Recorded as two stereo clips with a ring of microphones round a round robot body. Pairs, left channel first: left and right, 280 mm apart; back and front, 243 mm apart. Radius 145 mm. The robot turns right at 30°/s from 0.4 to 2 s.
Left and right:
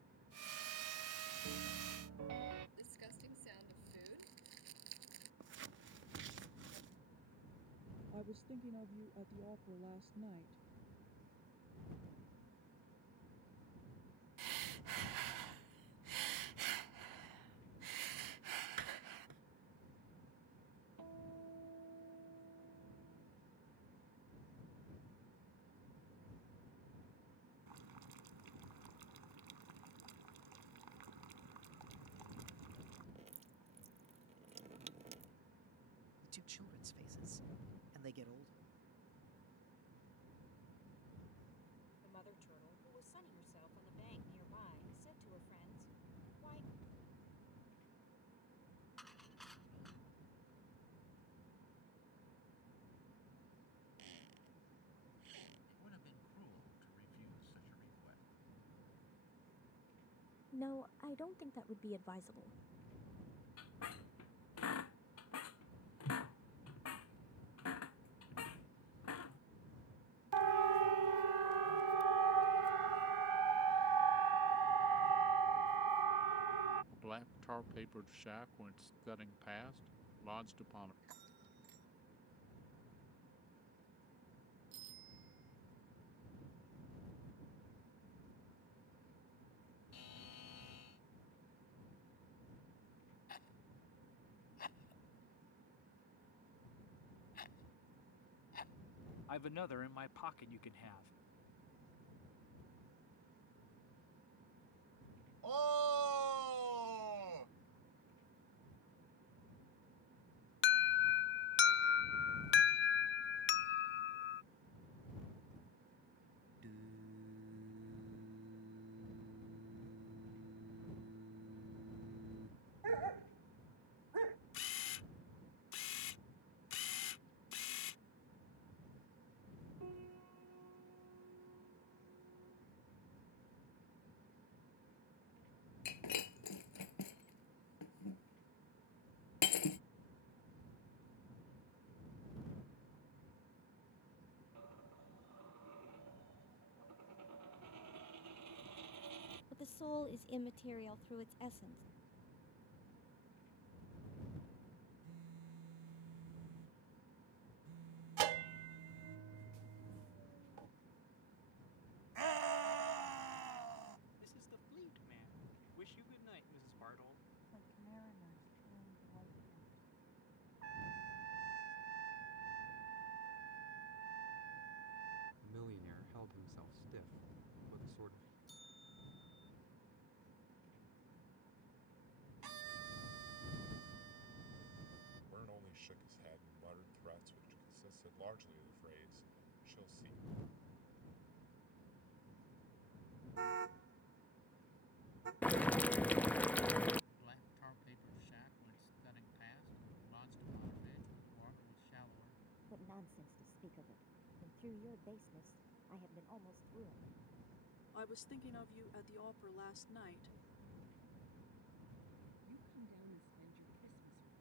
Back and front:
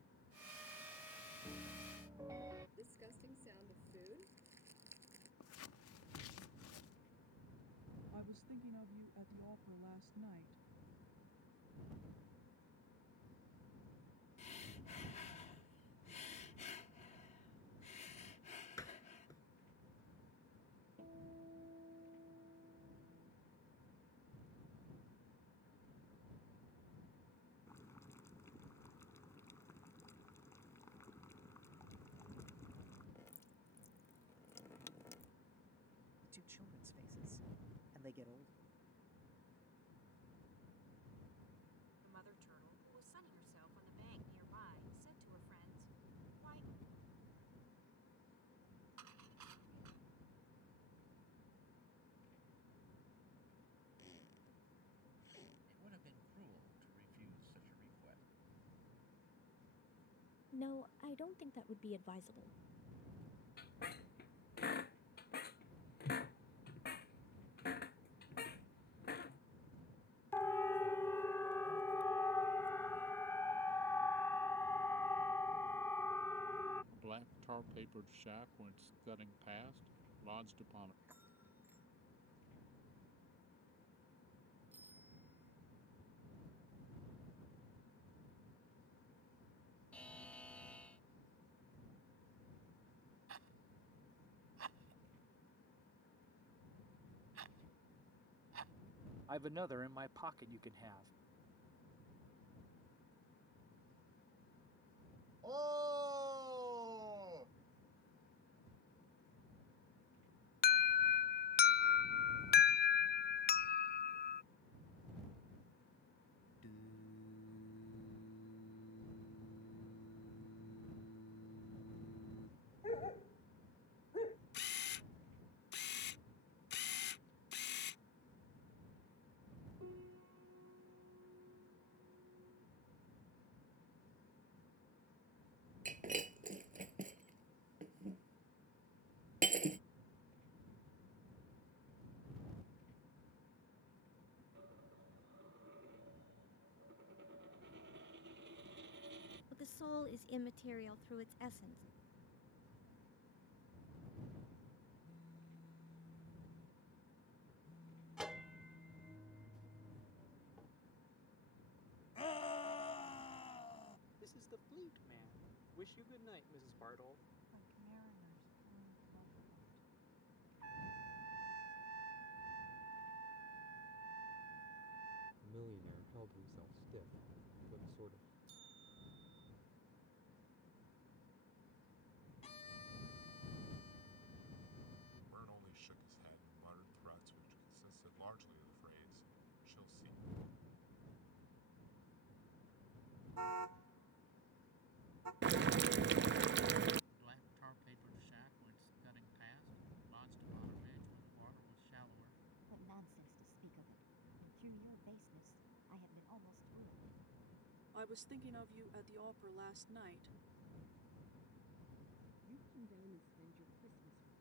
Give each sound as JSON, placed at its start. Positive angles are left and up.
{"t": 1.4, "sound": "a piano", "azimuth_deg": -95}
{"t": 2.8, "sound": "crumpling", "azimuth_deg": -80}
{"t": 5.4, "sound": "scissors", "azimuth_deg": -140}
{"t": 8.1, "sound": "a woman speaking", "azimuth_deg": -20}
{"t": 14.4, "sound": "breathing", "azimuth_deg": -110}
{"t": 18.8, "sound": "a door slam", "azimuth_deg": -100}
{"t": 21.0, "sound": "a guitar", "azimuth_deg": -65}
{"t": 27.7, "sound": "boiling", "azimuth_deg": -100}
{"t": 33.1, "sound": "dripping", "azimuth_deg": -115}
{"t": 36.2, "sound": "a man speaking", "azimuth_deg": -80}
{"t": 42.0, "sound": "a woman speaking", "azimuth_deg": 25}
{"t": 49.0, "sound": "dishes clattering", "azimuth_deg": 0}
{"t": 54.0, "sound": "a squeak", "azimuth_deg": -100}
{"t": 55.7, "sound": "a man speaking", "azimuth_deg": 55}
{"t": 60.5, "sound": "a woman speaking", "azimuth_deg": 160}
{"t": 63.6, "sound": "a squeak", "azimuth_deg": 130}
{"t": 70.3, "sound": "a siren", "azimuth_deg": -100}
{"t": 76.9, "sound": "a man speaking", "azimuth_deg": -5}
{"t": 81.0, "sound": "a bell", "azimuth_deg": -85}
{"t": 84.7, "sound": "a bicycle bell", "azimuth_deg": -85}
{"t": 89.9, "sound": "a buzzer", "azimuth_deg": 95}
{"t": 93.3, "sound": "a zipper", "azimuth_deg": 30}
{"t": 99.3, "sound": "a man speaking", "azimuth_deg": 75}
{"t": 105.4, "sound": "a shout", "azimuth_deg": -75}
{"t": 110.6, "sound": "an alarm", "azimuth_deg": 135}
{"t": 116.6, "sound": "singing", "azimuth_deg": -140}
{"t": 122.8, "sound": "a dog barking", "azimuth_deg": -110}
{"t": 124.5, "sound": "a camera shutter", "azimuth_deg": 135}
{"t": 129.8, "sound": "a piano", "azimuth_deg": -55}
{"t": 135.8, "sound": "breaking glass", "azimuth_deg": 60}
{"t": 144.6, "sound": "a dropped coin", "azimuth_deg": -55}
{"t": 149.5, "sound": "a woman speaking", "azimuth_deg": 155}
{"t": 155.0, "sound": "a phone buzzing", "azimuth_deg": -105}
{"t": 158.2, "sound": "a bell", "azimuth_deg": -90}
{"t": 162.2, "sound": "a shout", "azimuth_deg": -110}
{"t": 164.2, "sound": "a man speaking", "azimuth_deg": 105}
{"t": 167.5, "sound": "a woman speaking", "azimuth_deg": 10}
{"t": 170.6, "sound": "a trumpet", "azimuth_deg": -45}
{"t": 175.4, "sound": "a man speaking", "azimuth_deg": -70}
{"t": 178.5, "sound": "a bell", "azimuth_deg": 0}
{"t": 182.4, "sound": "a violin", "azimuth_deg": -110}
{"t": 185.3, "sound": "a man speaking", "azimuth_deg": -30}
{"t": 193.4, "sound": "a car horn", "azimuth_deg": -40}
{"t": 195.4, "sound": "boiling", "azimuth_deg": 10}
{"t": 197.1, "sound": "a man speaking", "azimuth_deg": 35}
{"t": 202.7, "sound": "a woman speaking", "azimuth_deg": -5}
{"t": 207.9, "sound": "a woman speaking", "azimuth_deg": 40}
{"t": 212.4, "sound": "a woman speaking", "azimuth_deg": -65}